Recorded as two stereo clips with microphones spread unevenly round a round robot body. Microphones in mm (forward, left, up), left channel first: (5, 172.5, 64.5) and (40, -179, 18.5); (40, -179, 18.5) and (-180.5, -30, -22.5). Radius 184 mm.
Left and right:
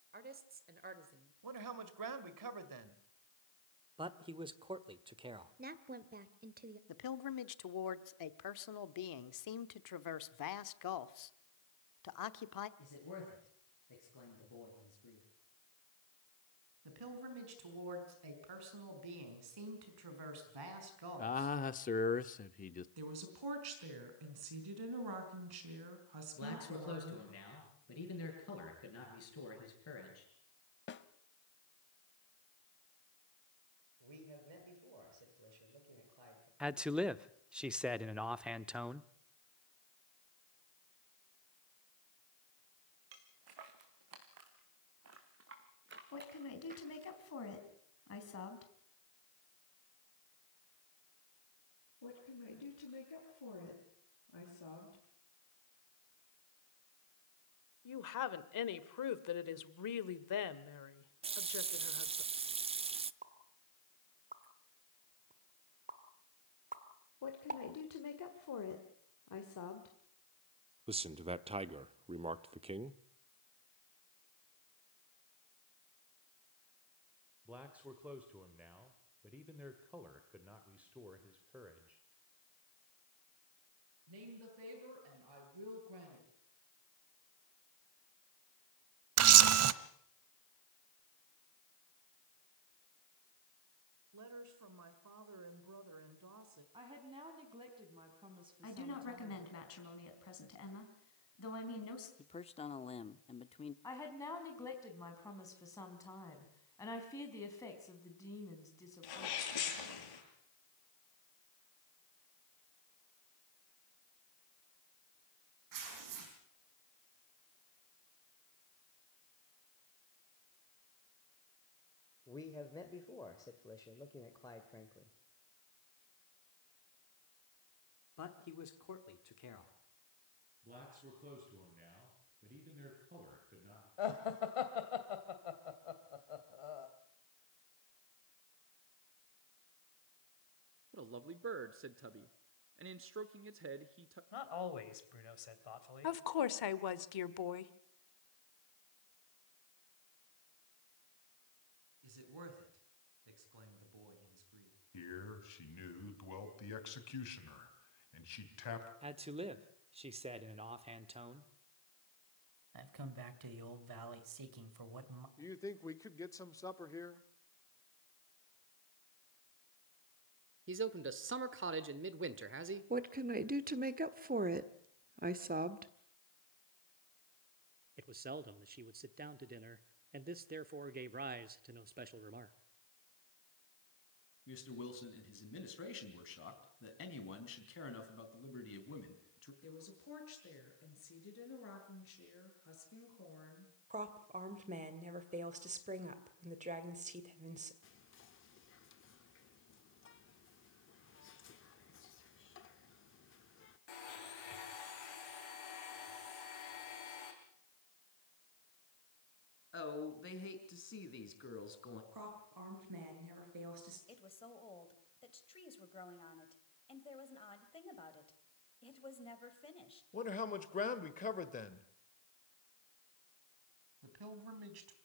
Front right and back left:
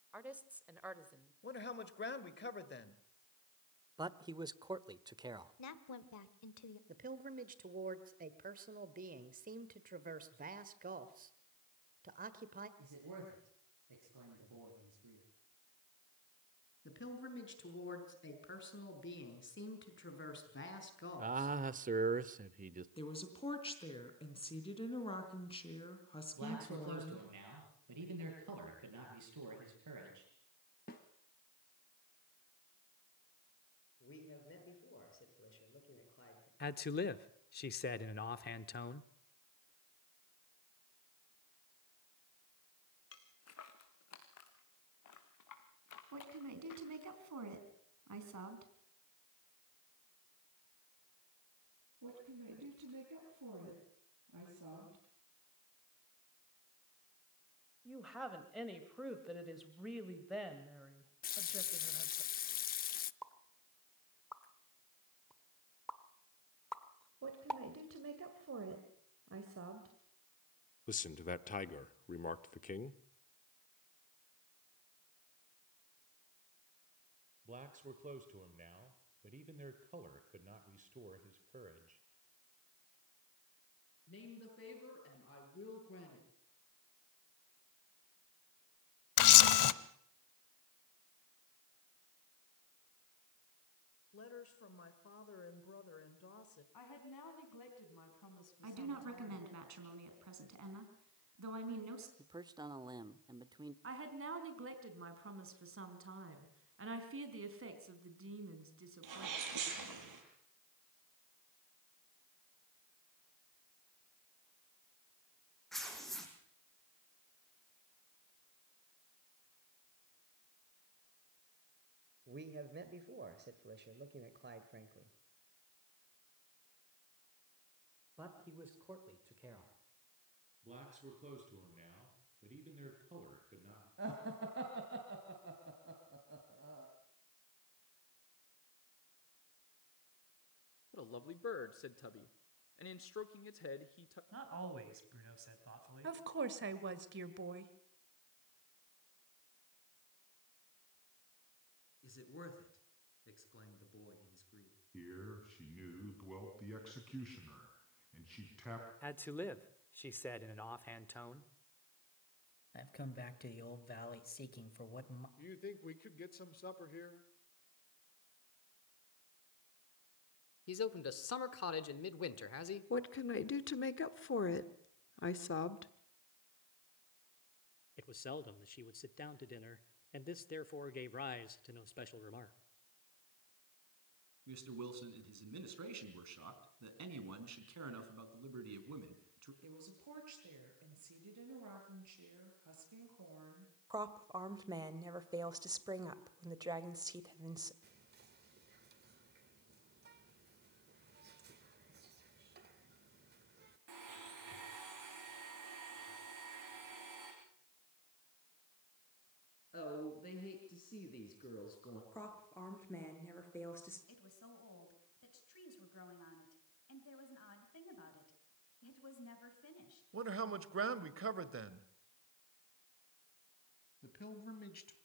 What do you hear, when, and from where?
0.1 s a woman speaking: 135° right, 2 m
1.4 s a man speaking: 85° right, 2 m
4.0 s a man speaking: 150° right, 1.1 m
5.6 s a woman speaking: 30° right, 1.5 m
6.9 s a woman speaking: 105° left, 1.2 m
12.8 s a man speaking: 140° left, 6.5 m
16.9 s a woman speaking: 80° right, 6 m
21.2 s a man speaking: 160° left, 1.0 m
23.0 s a woman speaking: 105° right, 4 m
26.4 s a man speaking: 150° left, 9.5 m
30.9 s a snare drum: 35° left, 1.0 m
34.0 s a man speaking: 75° right, 9 m
36.6 s a man speaking: 15° right, 0.8 m
43.1 s footsteps: 65° right, 3 m; by 47.1 s 10° right, 4 m
46.1 s a woman speaking: 150° left, 3.5 m
52.0 s a woman speaking: 120° left, 8.5 m
57.9 s a woman speaking: 60° left, 1.7 m
61.2 s a running tap: 60° right, 0.5 m
63.2 s a pop: 130° right, 1.8 m
67.2 s a woman speaking: 135° left, 2 m
70.9 s a man speaking: 70° right, 0.8 m
77.5 s a man speaking: 165° right, 1.9 m
84.1 s a woman speaking: 80° right, 8.5 m
89.2 s a camera shutter: 35° right, 1.0 m
94.1 s a woman speaking: 65° right, 2 m
96.7 s a woman speaking: 10° right, 4 m
98.6 s a woman speaking: 150° left, 4 m
102.2 s a man speaking: 165° left, 0.9 m
103.8 s a woman speaking: straight behind, 4.5 m
109.0 s a sneeze: 125° left, 9 m
115.7 s tearing paper: 125° right, 5.5 m
122.3 s a man speaking: straight behind, 1.9 m
128.2 s a man speaking: 75° left, 1.8 m
130.6 s a man speaking: 150° right, 7 m
134.0 s laughter: 90° left, 2 m
140.9 s a man speaking: 60° right, 1.0 m
144.3 s a man speaking: 105° left, 3.5 m
146.0 s a woman speaking: 105° left, 1.4 m
152.0 s a man speaking: 80° right, 5 m
154.9 s a man speaking: 60° left, 4 m
159.0 s a man speaking: 125° right, 1.3 m
162.7 s a man speaking: 90° right, 2 m
165.4 s a man speaking: 10° left, 1.3 m
170.7 s a man speaking: 50° right, 1.3 m
172.9 s a woman speaking: 50° right, 1.2 m
178.0 s a man speaking: 75° right, 0.9 m
184.5 s a man speaking: 155° left, 4 m
189.6 s a woman speaking: 155° left, 7.5 m
193.9 s a woman speaking: 145° right, 2.5 m
197.8 s whispering: 145° left, 1.4 m
203.9 s a blender: 120° left, 6 m
209.7 s a woman speaking: 35° left, 4 m
212.1 s a woman speaking: 115° right, 7 m
214.1 s a woman speaking: 20° left, 3.5 m
220.1 s a man speaking: 165° left, 1.6 m
224.0 s a woman speaking: 90° right, 3 m